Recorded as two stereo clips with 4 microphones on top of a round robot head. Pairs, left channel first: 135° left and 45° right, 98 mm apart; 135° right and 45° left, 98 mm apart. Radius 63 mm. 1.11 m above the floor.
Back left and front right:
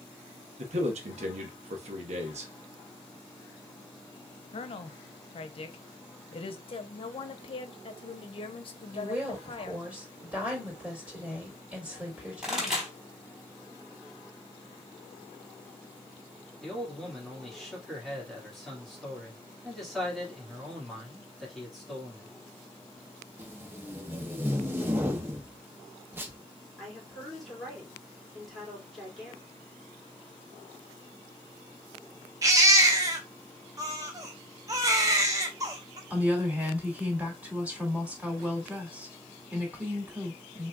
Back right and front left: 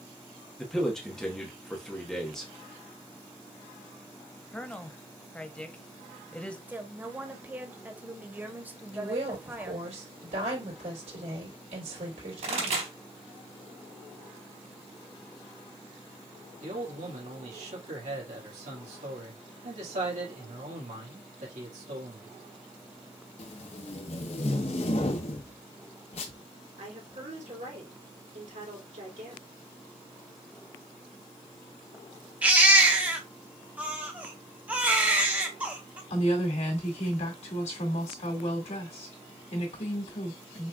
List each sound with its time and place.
0.6 s a man speaking: 50° right, 1.3 m
4.5 s a woman speaking: 145° left, 0.9 m
6.7 s a woman speaking: 115° left, 1.0 m
8.9 s a woman speaking: 30° left, 3.5 m
12.4 s a pop: 40° left, 3.5 m
16.6 s a man speaking: 45° left, 2 m
23.4 s tape being pulled: 115° right, 0.6 m
26.8 s a woman speaking: 45° left, 3 m
32.4 s a baby crying: 20° right, 0.6 m
36.1 s a woman speaking: 120° right, 2.5 m